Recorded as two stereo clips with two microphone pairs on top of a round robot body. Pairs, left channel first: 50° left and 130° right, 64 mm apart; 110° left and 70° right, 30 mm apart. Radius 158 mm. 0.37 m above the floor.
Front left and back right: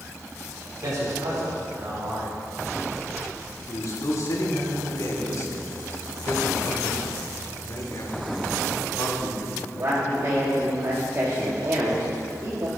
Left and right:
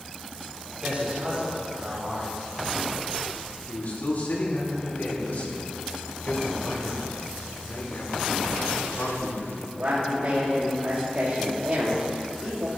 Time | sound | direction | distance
0.8 | a man speaking | 125° right | 4 m
3.7 | a man speaking | 80° left | 4 m
9.8 | a man speaking | 100° right | 3 m